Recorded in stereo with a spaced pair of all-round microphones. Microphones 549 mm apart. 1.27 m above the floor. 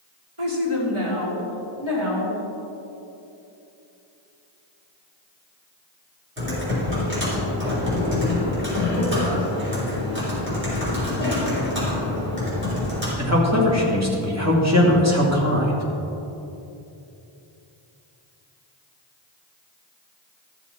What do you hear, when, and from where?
0.4 s a woman speaking: 70° right (ahead or behind), 3 m; by 2.4 s 55° right (ahead or behind), 5 m
6.4 s typing on a keyboard: 20° right (ahead or behind), 4 m
13.2 s a man speaking: 30° right (ahead or behind), 2 m